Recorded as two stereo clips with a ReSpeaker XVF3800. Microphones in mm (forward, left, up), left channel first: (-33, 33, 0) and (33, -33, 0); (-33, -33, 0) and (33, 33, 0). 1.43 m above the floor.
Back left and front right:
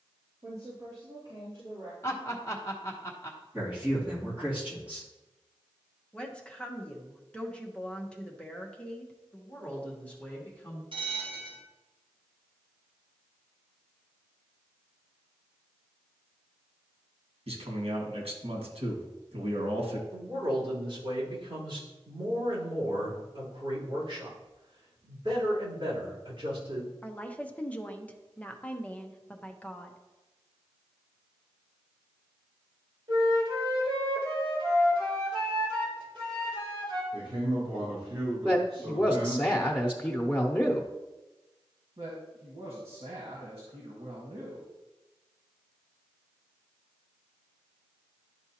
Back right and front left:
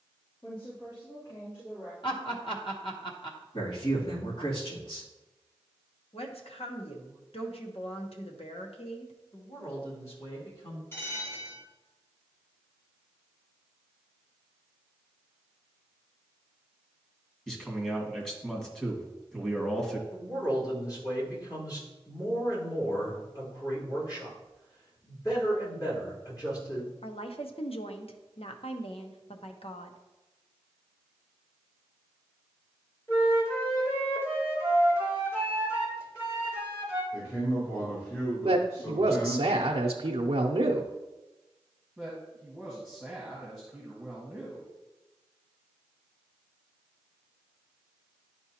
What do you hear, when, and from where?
0.4 s a woman speaking: 95° right, 2.5 m; by 1.9 s 90° right, 3.5 m
2.0 s laughter: 165° right, 1.0 m
3.5 s a man speaking: 120° right, 3 m
6.1 s a woman speaking: 145° right, 1.1 m
9.3 s a man speaking: 150° right, 2.5 m
10.9 s a bell: 70° right, 1.3 m
17.5 s a man speaking: 50° right, 1.9 m
20.1 s a man speaking: 85° right, 3.5 m
27.0 s a woman speaking: 150° right, 0.7 m
33.1 s a flute: 80° right, 2.5 m
37.1 s a man speaking: 80° right, 4 m
38.4 s a man speaking: 60° left, 0.6 m
42.0 s a man speaking: 50° right, 1.5 m